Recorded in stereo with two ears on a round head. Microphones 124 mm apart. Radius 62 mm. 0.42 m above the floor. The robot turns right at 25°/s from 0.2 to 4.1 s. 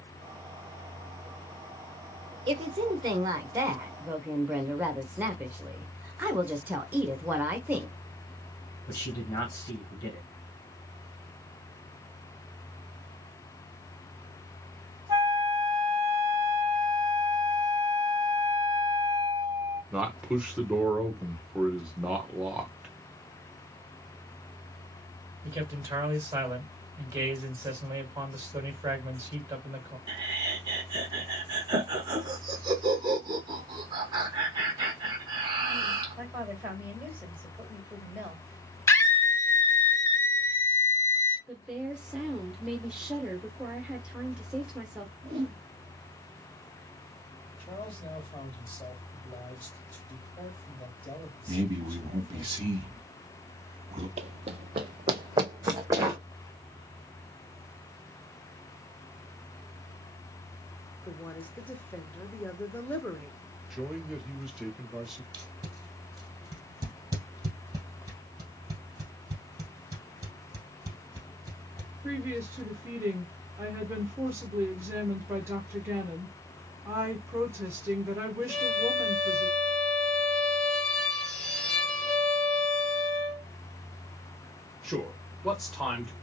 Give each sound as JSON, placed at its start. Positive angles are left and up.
{"t": 2.5, "sound": "a woman speaking", "azimuth_deg": -60, "distance_m": 1.1}
{"t": 8.9, "sound": "a man speaking", "side_deg": 25, "distance_m": 2.0}
{"t": 15.1, "sound": "a flute", "side_deg": -20, "distance_m": 2.5}
{"t": 19.9, "sound": "a man speaking", "side_deg": -5, "distance_m": 1.1}
{"t": 25.4, "sound": "a man speaking", "side_deg": -20, "distance_m": 2.5}
{"t": 30.1, "sound": "laughter", "side_deg": -30, "distance_m": 1.0}
{"t": 36.2, "sound": "a woman speaking", "side_deg": -15, "distance_m": 2.0}
{"t": 38.9, "sound": "a scream", "side_deg": 20, "distance_m": 0.8}
{"t": 41.5, "sound": "a woman speaking", "side_deg": -5, "distance_m": 1.0}
{"t": 45.2, "sound": "a whoosh", "side_deg": -30, "distance_m": 1.7}
{"t": 47.6, "sound": "a man speaking", "side_deg": 15, "distance_m": 2.5}
{"t": 51.5, "sound": "a man speaking", "side_deg": -30, "distance_m": 2.5}
{"t": 54.2, "sound": "running footsteps", "side_deg": -50, "distance_m": 0.6}
{"t": 61.1, "sound": "a woman speaking", "side_deg": 15, "distance_m": 0.9}
{"t": 63.7, "sound": "a man speaking", "side_deg": -5, "distance_m": 1.4}
{"t": 65.3, "sound": "tape being pulled", "side_deg": -25, "distance_m": 2.5}
{"t": 72.0, "sound": "a woman speaking", "side_deg": -20, "distance_m": 1.0}
{"t": 78.5, "sound": "a violin", "side_deg": 5, "distance_m": 2.5}
{"t": 84.8, "sound": "a man speaking", "side_deg": 0, "distance_m": 1.1}